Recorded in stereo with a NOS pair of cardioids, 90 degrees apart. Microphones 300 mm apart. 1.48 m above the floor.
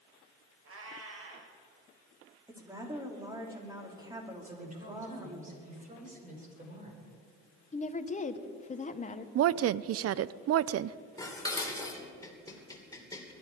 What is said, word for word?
It's rather a large amount of capital to withdraw from him, so you thrice missed the mark. He never did, for that matter. Morton, he shouted. Morton!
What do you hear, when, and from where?
0.7 s a cat meowing: 50° right, 4 m
2.5 s a woman speaking: 10° right, 4 m
4.4 s a woman speaking: 25° right, 5.5 m
7.7 s a woman speaking: 25° left, 1.3 m
9.3 s a woman speaking: 55° right, 0.5 m
11.2 s dishes clattering: 10° left, 3 m